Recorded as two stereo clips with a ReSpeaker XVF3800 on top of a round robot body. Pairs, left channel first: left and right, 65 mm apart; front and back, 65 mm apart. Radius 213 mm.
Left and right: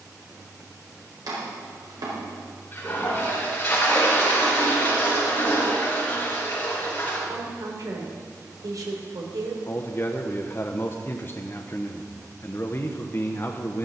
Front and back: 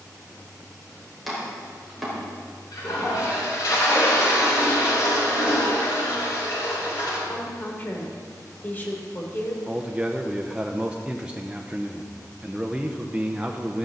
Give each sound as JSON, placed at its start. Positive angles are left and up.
{"t": 1.3, "sound": "chopping", "azimuth_deg": -90, "distance_m": 5.0}
{"t": 2.7, "sound": "a toilet flushing", "azimuth_deg": 30, "distance_m": 6.0}
{"t": 7.3, "sound": "a woman speaking", "azimuth_deg": -60, "distance_m": 3.0}
{"t": 9.7, "sound": "a man speaking", "azimuth_deg": 115, "distance_m": 1.1}